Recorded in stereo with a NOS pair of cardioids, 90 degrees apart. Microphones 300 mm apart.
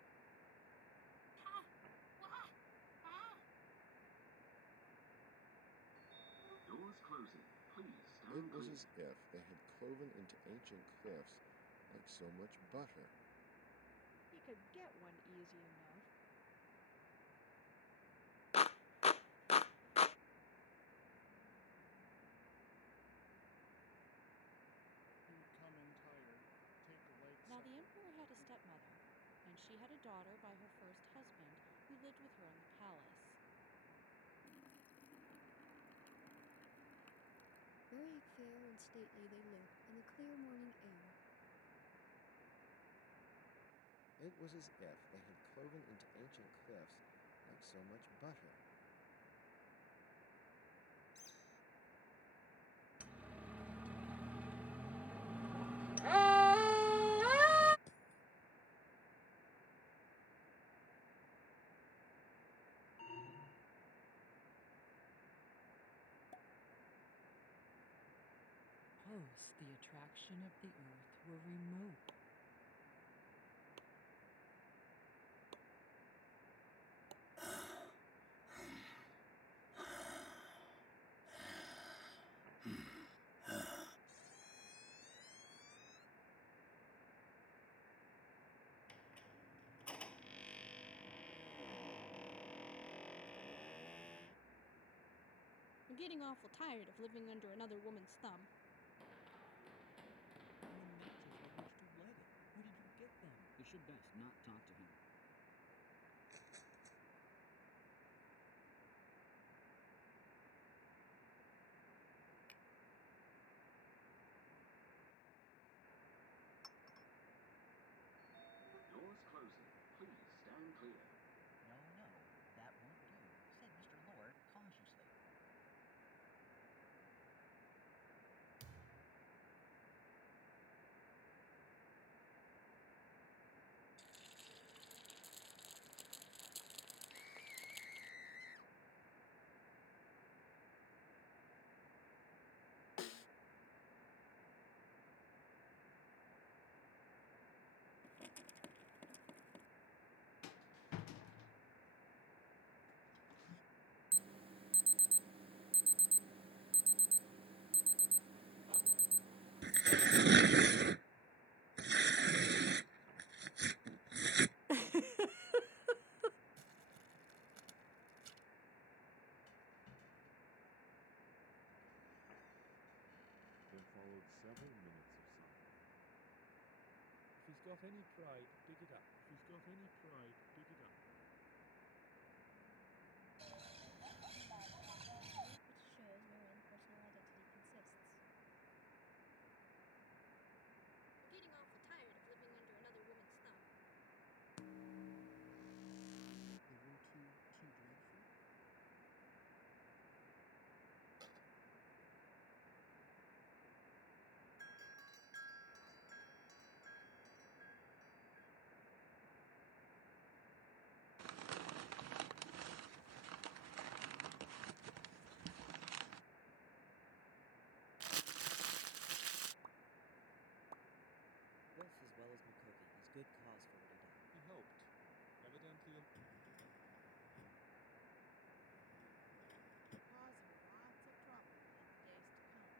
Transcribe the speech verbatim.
Doors closing. Please stand It was clear. As if they had cloven into ancient cliffs like so much butter. You could get one easy enough. Becoming tired. Take a light Now the emperor had a stepmother, and she had a daughter by her first husband who lived with her in the palace. Very fair and stately they lived in the clear morning air. It was as if they had cloven into ancient cliffs like so much butter. Hosts, the attraction of the earth were remote. I'm getting awful tired of living under another woman's thumb. Where did you get them? You should best not talk to him. Doors closing. Please stand clear. No, no, that won't do, said Mister Lord cautiously. Then followed several minutes of silence. If he's got any pride, dig it up. If he's got any pride, dig it up. Which shows wherein personal identity consists. I'm getting awful tired of living under another woman's thumb. They were too, too dreadful. As well as McCookie has good cause for what he did. He helped. Evidently a... causing lots of trouble in the days to come.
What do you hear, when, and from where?
1.4 s a scream: 65° right; by 3.5 s 75° right
6.0 s a sliding door: 50° right
8.3 s a man speaking: 30° right
14.3 s a woman speaking: 5° left
18.5 s a clap: 20° left
25.3 s a man speaking: 40° left
27.5 s a woman speaking: 20° right
34.4 s a splash: 5° left
37.9 s a woman speaking: 55° left
44.2 s a man speaking: 35° left
51.1 s a bird: 40° left
53.0 s a siren: 5° right
57.9 s a dropped coin: 25° left
63.0 s an alarm: 25° left
66.3 s a pop: 25° left
69.0 s a woman speaking: 5° left
72.1 s chopping: 70° right
77.4 s a gasp: straight ahead
84.1 s a squeak: 65° left
88.9 s a squeak: 5° left
95.9 s a woman speaking: 20° left
99.0 s running footsteps: straight ahead
100.7 s a man speaking: 65° left
103.6 s a man speaking: 20° left
106.1 s tearing paper: 10° right
112.5 s a finger snap: 5° left
116.6 s a clink: straight ahead
118.2 s a sliding door: 50° right
121.6 s a man speaking: 5° left
128.6 s a thud: 50° right
134.0 s frying: straight ahead
137.1 s a scream: 35° left
143.0 s a snare drum: 45° left
148.0 s writing: 5° left
150.4 s a rattle: 70° left
154.1 s an alarm: 20° right
159.6 s tearing paper: 35° right
164.7 s a giggle: 10° right
166.6 s crumpling: 65° right
169.5 s a rattle: 55° left
173.7 s a man speaking: 55° right
177.4 s a man speaking: 35° right
179.2 s a man speaking: 20° left
183.4 s a bird: 20° right
185.7 s a woman speaking: 25° right
191.2 s a woman speaking: 40° left
194.6 s a microwave: 60° left
196.7 s a man speaking: 30° left
201.2 s a thud: 15° right
204.6 s a doorbell: 10° right
211.2 s crumpling: 60° right
218.0 s crumpling: 50° right
219.6 s a pop: 35° right
221.8 s a man speaking: 30° right
224.3 s a man speaking: 15° right
226.2 s a drawer: 25° left
230.1 s a woman speaking: 45° right